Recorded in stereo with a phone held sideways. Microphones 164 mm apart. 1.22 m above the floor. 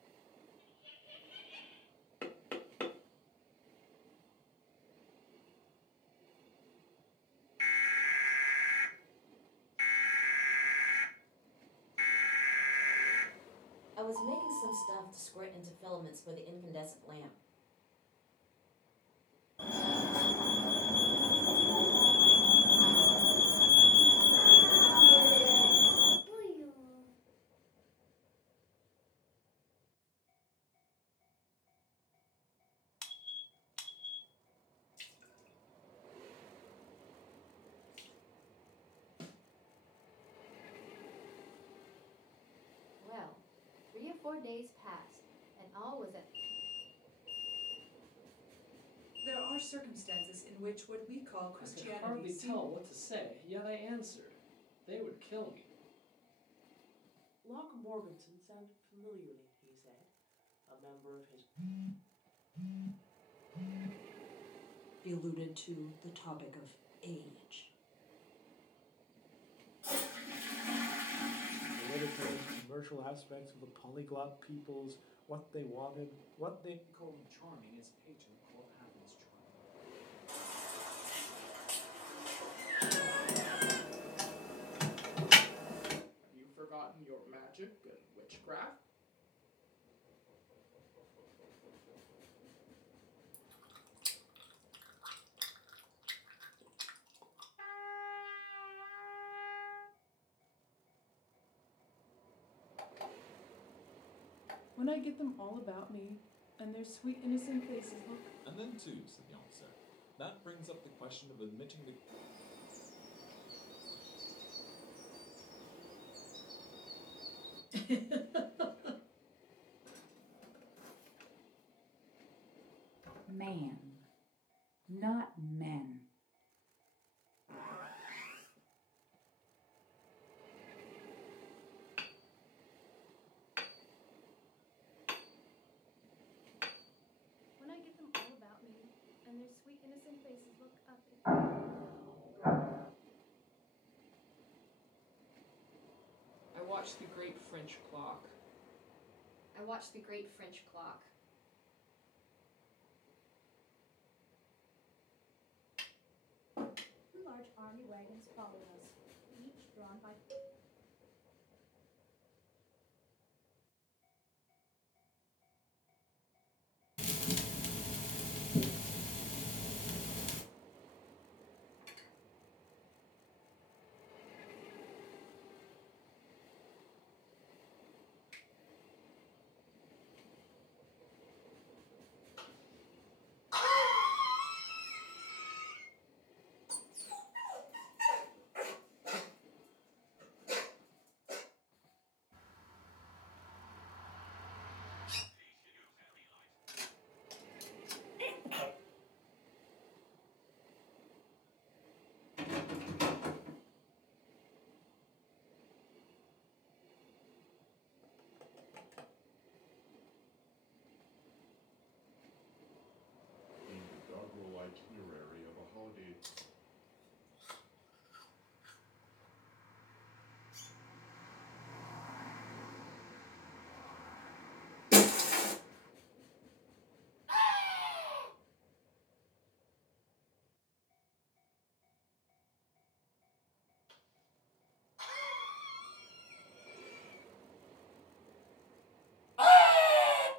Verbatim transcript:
I was making some stuff to squirt into filaments for the incandescent lamp. Well, three or four days passed, and all was at... There are circumstances in which what we call Christianity... I could hardly tell what to say, yet I answered. They would kill me. Loch Morganton sounded familiarly, he said. A member of his... He alluded to the topic of age. Political and commercial aspects of the polyglot peoples, what they wanted, what they called charming, his patron called Athens charming. Have you forgotten your magic and witchcraft? When I get them all about me, and their sweet innocent faces look... And then too, said the officer, that brings up the question of admitting the... Man, not men. And their sweet innocent faces look up at... I watched the great French clock. I watched the great French clock. Two large army wagons followed us, each drawn by... Itinerary of a holiday.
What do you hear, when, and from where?
0.6 s laughter: 40° right (ahead or behind), 1.0 m; by 1.9 s 10° left (ahead or behind), 1.1 m
2.2 s knocking: 10° left (ahead or behind), 0.7 m
7.6 s an alarm: 40° right (ahead or behind), 1.4 m
14.0 s a woman speaking: 35° right (ahead or behind), 1.1 m
19.6 s a fire alarm: 15° left (ahead or behind), 0.8 m
26.3 s a child speaking: 15° left (ahead or behind), 1.0 m
33.0 s a squeak: 5° left (ahead or behind), 0.6 m
35.0 s a splash: 50° left (ahead or behind), 0.8 m
39.2 s a snare drum: 30° right (ahead or behind), 1.0 m
43.0 s a woman speaking: 25° right (ahead or behind), 0.7 m
46.3 s an alarm: 85° right, 1.7 m
49.2 s a woman speaking: 65° right (ahead or behind), 1.4 m
51.6 s a man speaking: 60° right (ahead or behind), 1.9 m
57.4 s a woman speaking: 45° right (ahead or behind), 1.0 m
61.5 s a phone buzzing: 85° right, 2 m
65.0 s a woman speaking: 35° left (ahead or behind), 0.7 m
69.8 s a toilet flushing: 15° right (ahead or behind), 0.7 m
71.6 s a man speaking: 25° left (ahead or behind), 0.5 m
76.8 s a man speaking: 70° right (ahead or behind), 1.4 m
80.3 s a baby crying: 55° right (ahead or behind), 1.6 m
82.8 s typing on a keyboard: 5° right (ahead or behind), 0.9 m
86.2 s a woman speaking: 55° right (ahead or behind), 1.0 m
88.3 s a cupboard door: 50° right (ahead or behind), 1.1 m
93.3 s chewing: 30° right (ahead or behind), 0.5 m
97.6 s a trumpet: 50° left (ahead or behind), 0.8 m
102.8 s an alarm clock: 70° right (ahead or behind), 2 m
104.8 s a woman speaking: 35° left (ahead or behind), 0.6 m
108.5 s a man speaking: 30° left (ahead or behind), 0.5 m
112.1 s a bird: 80° right, 1.5 m
117.7 s a giggle: 80° right, 1.8 m
119.8 s a drawer: 50° left (ahead or behind), 0.8 m
123.3 s a woman speaking: 75° right (ahead or behind), 0.6 m
127.5 s a zipper: 55° right (ahead or behind), 0.5 m
132.0 s hammering: 10° right (ahead or behind), 0.7 m
137.6 s a woman speaking: 5° left (ahead or behind), 0.6 m
141.2 s an explosion: 20° right (ahead or behind), 0.8 m
146.5 s a woman speaking: 35° right (ahead or behind), 0.7 m
149.5 s a woman speaking: 75° right (ahead or behind), 1.3 m
155.8 s tapping: 75° right (ahead or behind), 1.5 m
157.1 s a woman speaking: 75° right (ahead or behind), 1.4 m
160.3 s a cowbell: 50° right (ahead or behind), 0.5 m
167.0 s a thud: 40° left (ahead or behind), 1.3 m
171.8 s cutlery clinking: 45° right (ahead or behind), 1.1 m
178.3 s a finger snap: 80° right, 2 m
182.4 s a cough: 20° left (ahead or behind), 1.3 m
186.7 s a dog barking: 70° right (ahead or behind), 2.0 m
192.3 s a bird: 60° right (ahead or behind), 1.9 m
195.3 s whispering: 40° right (ahead or behind), 1.2 m
196.7 s a camera shutter: 75° right (ahead or behind), 0.8 m
198.2 s a sneeze: 35° right (ahead or behind), 0.5 m
202.4 s a rattle: 55° right (ahead or behind), 1.7 m
208.0 s typing on a keyboard: 15° right (ahead or behind), 0.6 m
213.7 s a man speaking: 65° right (ahead or behind), 1.4 m
216.2 s chewing: 5° left (ahead or behind), 1.0 m
218.3 s a bird: 20° left (ahead or behind), 0.7 m
224.9 s breaking glass: 70° right (ahead or behind), 1.8 m
227.3 s a scream: 60° right (ahead or behind), 2 m
233.9 s a cough: 45° right (ahead or behind), 1.3 m
239.4 s a scream: 35° left (ahead or behind), 0.8 m